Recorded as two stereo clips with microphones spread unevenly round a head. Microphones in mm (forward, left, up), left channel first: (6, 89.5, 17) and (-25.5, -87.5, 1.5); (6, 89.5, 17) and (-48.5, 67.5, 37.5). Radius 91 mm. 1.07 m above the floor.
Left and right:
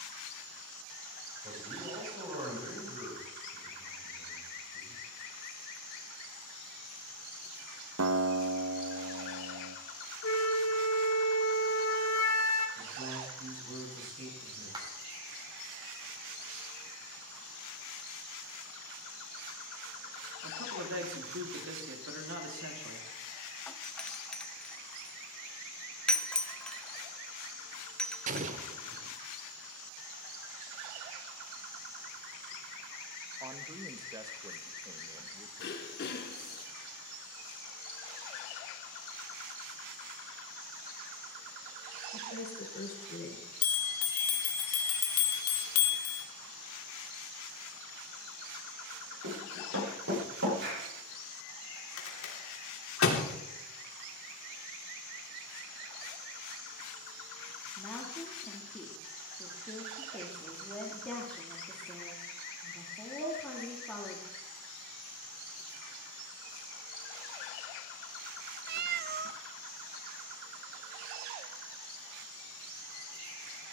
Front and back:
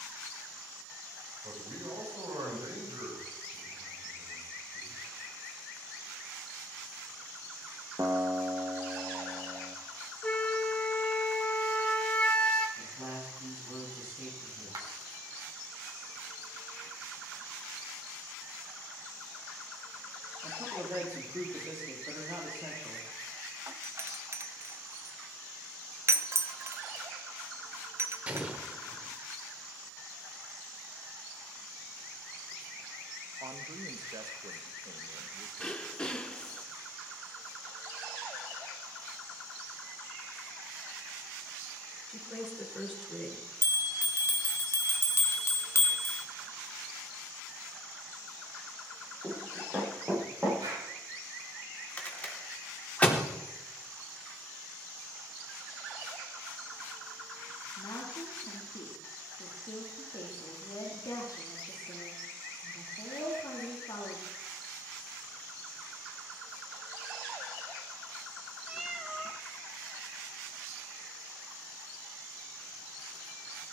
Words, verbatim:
But we also are in danger. These words escape me. A couple of eggs and fruit to biscuit, but are not essential. On Brian's desk when he came in, he placed the first twig. Malcolm and Pete, with guilty faces, went dashing up the stairs, and the whole party followed.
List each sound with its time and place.
1.4 s a man speaking: 160° right, 9.5 m
8.0 s a guitar: 90° right, 0.8 m
10.2 s a flute: 95° left, 1.8 m
12.8 s a man speaking: 85° right, 7 m
14.7 s a clap: 170° right, 2 m
20.4 s a man speaking: 95° right, 2.5 m
23.7 s a doorbell: 170° left, 0.8 m
28.3 s an explosion: 130° right, 0.8 m
33.4 s a man speaking: 170° right, 1.3 m
35.6 s throat clearing: 105° left, 1.1 m
42.1 s a woman speaking: 115° left, 4.5 m
43.6 s a bell: 65° left, 2 m
49.2 s running footsteps: 80° right, 10 m
50.6 s a clap: 125° right, 6.5 m
52.0 s a rattle: 85° left, 3 m
57.8 s a woman speaking: 5° right, 2 m
63.2 s dishes clattering: 155° right, 6 m
68.7 s a cat meowing: 100° right, 0.6 m